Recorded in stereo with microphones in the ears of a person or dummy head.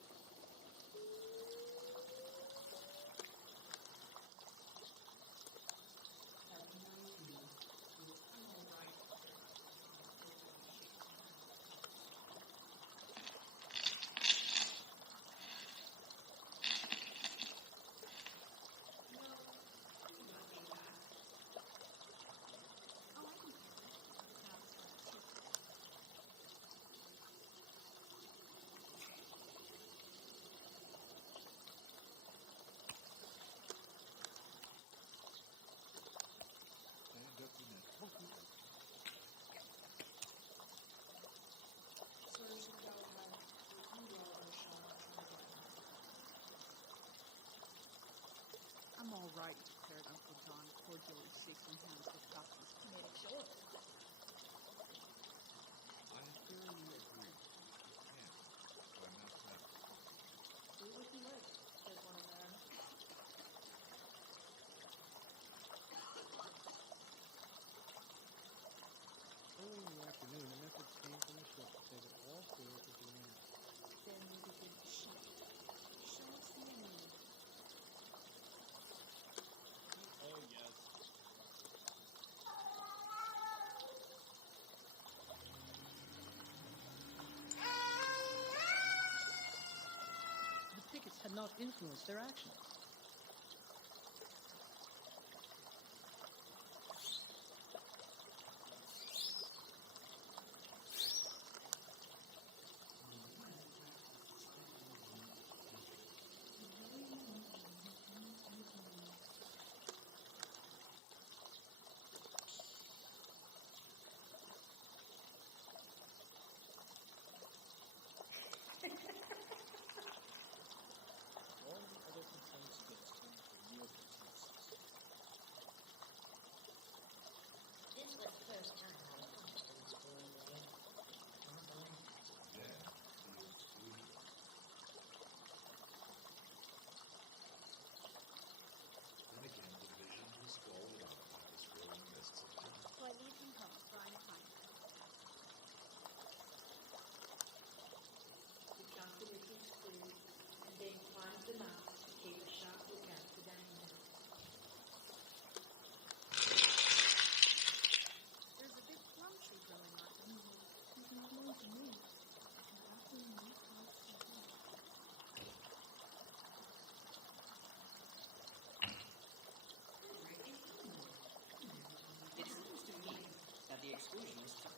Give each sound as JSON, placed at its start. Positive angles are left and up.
{"t": 0.9, "sound": "an explosion", "side_deg": 65, "distance_m": 2.0}
{"t": 3.2, "sound": "a finger snap", "side_deg": 15, "distance_m": 1.6}
{"t": 6.5, "sound": "a woman speaking", "side_deg": 25, "distance_m": 9.5}
{"t": 8.3, "sound": "a woman speaking", "side_deg": 75, "distance_m": 4.5}
{"t": 13.2, "sound": "a rattle", "side_deg": 10, "distance_m": 3.0}
{"t": 19.1, "sound": "a woman speaking", "side_deg": 70, "distance_m": 7.0}
{"t": 23.1, "sound": "a woman speaking", "side_deg": -70, "distance_m": 1.9}
{"t": 29.0, "sound": "a thud", "side_deg": 40, "distance_m": 8.5}
{"t": 32.9, "sound": "scissors", "side_deg": -15, "distance_m": 0.6}
{"t": 37.1, "sound": "a man speaking", "side_deg": 35, "distance_m": 1.4}
{"t": 38.6, "sound": "footsteps", "side_deg": 20, "distance_m": 1.2}
{"t": 40.2, "sound": "scissors", "side_deg": -35, "distance_m": 2.5}
{"t": 42.3, "sound": "a woman speaking", "side_deg": 55, "distance_m": 3.0}
{"t": 48.9, "sound": "a woman speaking", "side_deg": -15, "distance_m": 0.9}
{"t": 52.8, "sound": "a woman speaking", "side_deg": 20, "distance_m": 2.0}
{"t": 56.1, "sound": "a man speaking", "side_deg": 55, "distance_m": 1.4}
{"t": 60.8, "sound": "a woman speaking", "side_deg": 20, "distance_m": 2.5}
{"t": 62.7, "sound": "a cough", "side_deg": 80, "distance_m": 2.5}
{"t": 69.6, "sound": "a man speaking", "side_deg": 0, "distance_m": 0.6}
{"t": 74.0, "sound": "a woman speaking", "side_deg": -55, "distance_m": 1.1}
{"t": 80.0, "sound": "a man speaking", "side_deg": -40, "distance_m": 1.1}
{"t": 82.5, "sound": "a scream", "side_deg": 90, "distance_m": 6.0}
{"t": 85.1, "sound": "a siren", "side_deg": 35, "distance_m": 3.0}
{"t": 90.7, "sound": "a man speaking", "side_deg": 5, "distance_m": 0.7}
{"t": 96.9, "sound": "a siren", "side_deg": 75, "distance_m": 9.0}
{"t": 103.0, "sound": "a man speaking", "side_deg": 90, "distance_m": 8.5}
{"t": 106.6, "sound": "a woman speaking", "side_deg": 50, "distance_m": 9.5}
{"t": 112.5, "sound": "a chime", "side_deg": 35, "distance_m": 1.4}
{"t": 118.3, "sound": "a giggle", "side_deg": 20, "distance_m": 3.0}
{"t": 121.6, "sound": "a man speaking", "side_deg": -25, "distance_m": 1.6}
{"t": 127.9, "sound": "a woman speaking", "side_deg": 30, "distance_m": 5.5}
{"t": 132.4, "sound": "a man speaking", "side_deg": -5, "distance_m": 9.0}
{"t": 139.3, "sound": "a man speaking", "side_deg": 45, "distance_m": 4.0}
{"t": 143.0, "sound": "a woman speaking", "side_deg": -30, "distance_m": 0.7}
{"t": 148.8, "sound": "a woman speaking", "side_deg": -5, "distance_m": 4.0}
{"t": 154.4, "sound": "crumpling", "side_deg": 65, "distance_m": 3.5}
{"t": 158.6, "sound": "a woman speaking", "side_deg": -50, "distance_m": 0.8}
{"t": 160.2, "sound": "a woman speaking", "side_deg": 60, "distance_m": 2.5}
{"t": 165.4, "sound": "a drawer", "side_deg": 10, "distance_m": 3.5}
{"t": 170.0, "sound": "a woman speaking", "side_deg": 60, "distance_m": 9.5}
{"t": 172.4, "sound": "a man speaking", "side_deg": -30, "distance_m": 3.0}